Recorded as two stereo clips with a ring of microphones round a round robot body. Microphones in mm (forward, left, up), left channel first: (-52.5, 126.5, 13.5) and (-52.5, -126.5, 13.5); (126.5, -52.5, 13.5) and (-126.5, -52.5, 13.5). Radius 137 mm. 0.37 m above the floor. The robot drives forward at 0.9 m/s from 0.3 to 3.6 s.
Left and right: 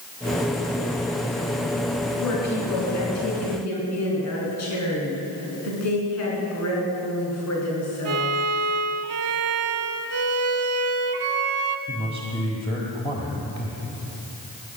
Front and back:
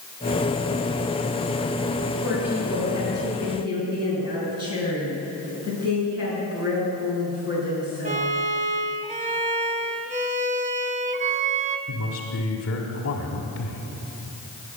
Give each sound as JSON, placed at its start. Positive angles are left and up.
{"t": 2.2, "sound": "a woman speaking", "azimuth_deg": 95, "distance_m": 5.5}
{"t": 8.1, "sound": "a violin", "azimuth_deg": -120, "distance_m": 0.9}
{"t": 11.9, "sound": "a man speaking", "azimuth_deg": 20, "distance_m": 1.3}